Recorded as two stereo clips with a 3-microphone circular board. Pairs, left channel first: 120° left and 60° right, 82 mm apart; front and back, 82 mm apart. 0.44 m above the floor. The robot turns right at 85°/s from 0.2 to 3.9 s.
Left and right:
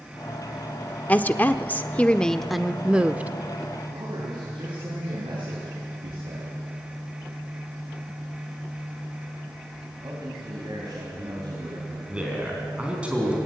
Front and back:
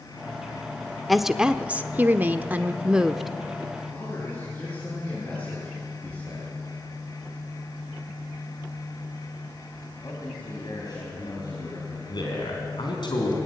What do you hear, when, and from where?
1.1 s a woman speaking: 85° left, 0.7 m; by 3.3 s 85° right, 0.7 m
3.9 s a man speaking: 65° right, 6.5 m
10.0 s a man speaking: 30° right, 3.5 m
12.1 s a man speaking: 15° left, 4.5 m